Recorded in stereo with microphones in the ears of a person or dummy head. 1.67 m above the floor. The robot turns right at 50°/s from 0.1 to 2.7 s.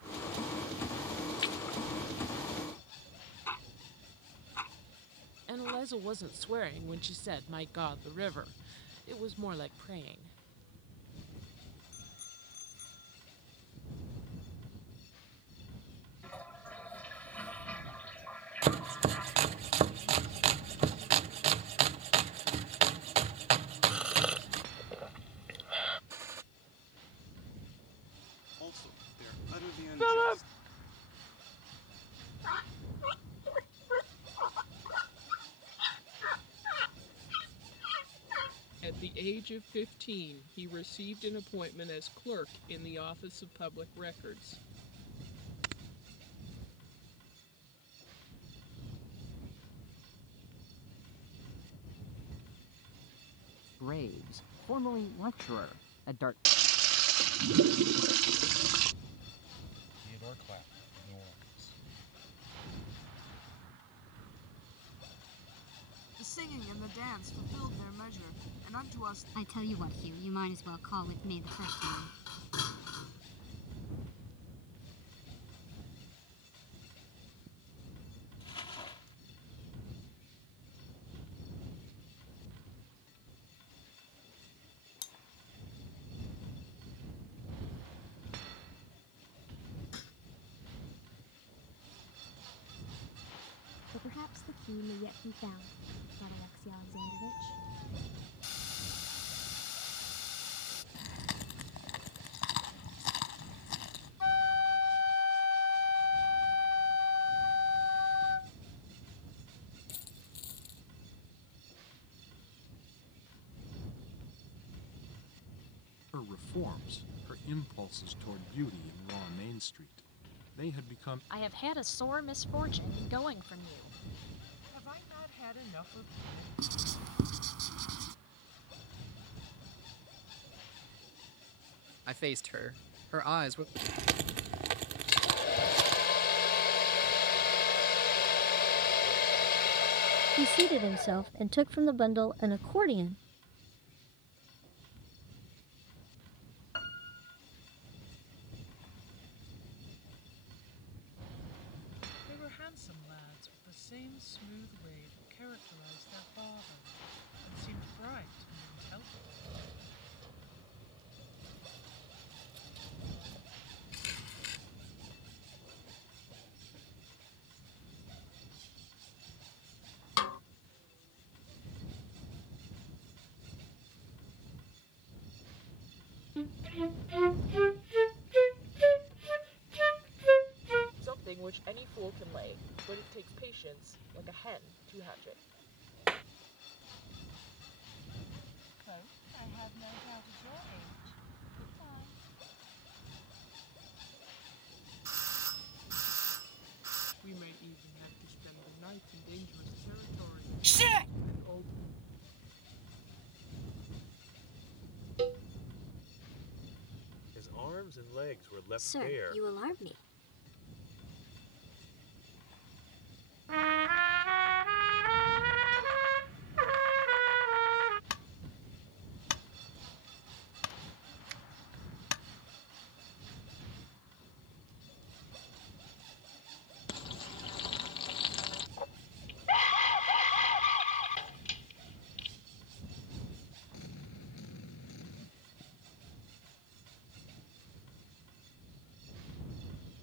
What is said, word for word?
And Eliza wasn't swearing when she said, "My God, the river." It was more like praying. At the age of fifteen, he received an appointment as clerk in the Office of Public Records. Graves, formerly lecturer at Dart. Theodore Clapp, New Orleans. The singing and the dance fulfilled their measure, and unto us... I tell you what, Hugh, you might as well call with me the first time. But perhaps the key may yet be found, not Alexei Alexandrovich. Her reforms, her impulses toward beauty in raw Main Street, they had become... I have had a sore misfortune in going from you. Have I not had enough of you? I faced her. Her eyes were... He seated himself and took from the bundle an accordion. Handsome lads with the same smooth way that characterized their father, and seemed bright and intelligent. Something which any fool can lay, but it takes patience, like a hen, to hatch it. Cloak, I have no doubt of your age. Goodbye. We may even have to spend the night in dangerous territory. Shit! Old... His arms and legs were left Sir, bare. Sir, you alarmed me.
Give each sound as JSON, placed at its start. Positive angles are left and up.
{"t": 1.4, "sound": "a splash", "side_deg": 20}
{"t": 3.5, "sound": "ticking", "side_deg": 10}
{"t": 5.5, "sound": "a woman speaking", "side_deg": -60}
{"t": 11.9, "sound": "a bicycle bell", "side_deg": 45}
{"t": 16.2, "sound": "a toilet flushing", "side_deg": 5}
{"t": 18.6, "sound": "chopping", "side_deg": -35}
{"t": 23.9, "sound": "a gasp", "side_deg": -5}
{"t": 26.1, "sound": "a gunshot", "side_deg": -20}
{"t": 28.6, "sound": "a man speaking", "side_deg": 50}
{"t": 30.0, "sound": "a shout", "side_deg": 5}
{"t": 32.4, "sound": "a squeak", "side_deg": 60}
{"t": 38.8, "sound": "a woman speaking", "side_deg": 45}
{"t": 45.6, "sound": "snoring", "side_deg": -40}
{"t": 53.8, "sound": "a man speaking", "side_deg": 80}
{"t": 56.5, "sound": "a toilet flushing", "side_deg": -80}
{"t": 60.0, "sound": "a man speaking", "side_deg": 35}
{"t": 66.2, "sound": "a woman speaking", "side_deg": 65}
{"t": 69.3, "sound": "a woman speaking", "side_deg": 75}
{"t": 71.5, "sound": "dishes clattering", "side_deg": 80}
{"t": 78.4, "sound": "crumpling", "side_deg": 25}
{"t": 85.0, "sound": "cutlery clinking", "side_deg": 20}
{"t": 89.9, "sound": "dishes clattering", "side_deg": 70}
{"t": 93.9, "sound": "a woman speaking", "side_deg": 65}
{"t": 96.9, "sound": "a cat meowing", "side_deg": 65}
{"t": 98.4, "sound": "a hiss", "side_deg": 90}
{"t": 100.9, "sound": "chewing", "side_deg": 60}
{"t": 104.2, "sound": "a flute", "side_deg": 80}
{"t": 109.9, "sound": "a dropped coin", "side_deg": 45}
{"t": 116.1, "sound": "a man speaking", "side_deg": 70}
{"t": 121.3, "sound": "a woman speaking", "side_deg": 70}
{"t": 124.7, "sound": "a woman speaking", "side_deg": 75}
{"t": 126.6, "sound": "writing", "side_deg": -70}
{"t": 132.1, "sound": "a man speaking", "side_deg": -50}
{"t": 133.8, "sound": "chewing", "side_deg": -35}
{"t": 135.1, "sound": "a hair dryer", "side_deg": 45}
{"t": 140.4, "sound": "a woman speaking", "side_deg": -20}
{"t": 146.8, "sound": "a piano", "side_deg": 15}
{"t": 152.3, "sound": "a woman speaking", "side_deg": 50}
{"t": 159.1, "sound": "a cupboard door", "side_deg": -30}
{"t": 163.9, "sound": "a camera shutter", "side_deg": 55}
{"t": 170.2, "sound": "a snare drum", "side_deg": 70}
{"t": 176.4, "sound": "a flute", "side_deg": -10}
{"t": 181.0, "sound": "a woman speaking", "side_deg": -20}
{"t": 186.1, "sound": "tapping", "side_deg": -5}
{"t": 188.9, "sound": "a woman speaking", "side_deg": 30}
{"t": 195.1, "sound": "a doorbell", "side_deg": -20}
{"t": 197.2, "sound": "a woman speaking", "side_deg": 85}
{"t": 200.6, "sound": "a shout", "side_deg": -25}
{"t": 205.2, "sound": "a cowbell", "side_deg": -35}
{"t": 207.3, "sound": "a man speaking", "side_deg": 50}
{"t": 208.8, "sound": "a woman speaking", "side_deg": 60}
{"t": 213.5, "sound": "a trumpet", "side_deg": -50}
{"t": 218.1, "sound": "a clunk", "side_deg": 60}
{"t": 221.3, "sound": "a finger snap", "side_deg": -65}
{"t": 226.9, "sound": "frying", "side_deg": 20}
{"t": 228.8, "sound": "a scream", "side_deg": 35}
{"t": 233.7, "sound": "an explosion", "side_deg": 80}